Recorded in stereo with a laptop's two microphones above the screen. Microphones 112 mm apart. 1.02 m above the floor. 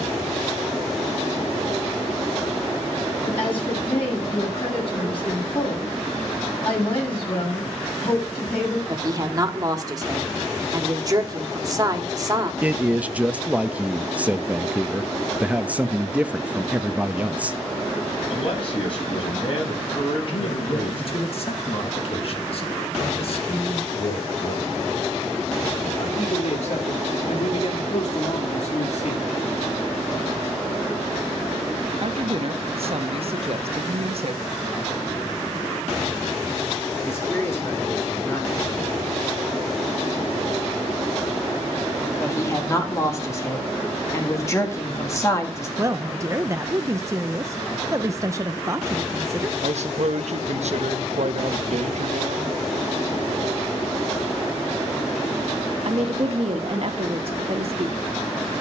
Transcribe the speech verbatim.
As for paying your creditors in full, I might as well hope to pay them. But he had not lost his head, and was jerking from side to side. It is just like you, said Vancouver, to have something different from everybody else. Alexius was a man of courage and faith to accept modifications at the speed or the power. I eagerly accepted, and we began to coast along the smooth sea. After dinner, somebody suggested music. His curious motivation did not contradict him. But he had not lost his head, and was jerking from side to side. Well, my dear, that would be serious. At least I should have thought you would consider. I suppose you consider him quite out of danger now? I made a good meal, and afterwards fell asleep.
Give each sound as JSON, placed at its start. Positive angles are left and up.
{"t": 3.2, "sound": "a woman speaking", "side_deg": 45, "distance_m": 7.5}
{"t": 8.9, "sound": "a woman speaking", "side_deg": -30, "distance_m": 1.8}
{"t": 12.6, "sound": "a man speaking", "side_deg": -10, "distance_m": 0.7}
{"t": 18.3, "sound": "a man speaking", "side_deg": 50, "distance_m": 6.5}
{"t": 20.3, "sound": "a man speaking", "side_deg": 55, "distance_m": 1.5}
{"t": 26.0, "sound": "a man speaking", "side_deg": 70, "distance_m": 3.0}
{"t": 32.0, "sound": "a woman speaking", "side_deg": -55, "distance_m": 1.1}
{"t": 37.0, "sound": "a man speaking", "side_deg": 20, "distance_m": 3.5}
{"t": 42.2, "sound": "a woman speaking", "side_deg": 25, "distance_m": 1.7}
{"t": 45.8, "sound": "a woman speaking", "side_deg": -25, "distance_m": 0.5}
{"t": 49.6, "sound": "a man speaking", "side_deg": -70, "distance_m": 0.9}
{"t": 55.9, "sound": "a woman speaking", "side_deg": -55, "distance_m": 1.7}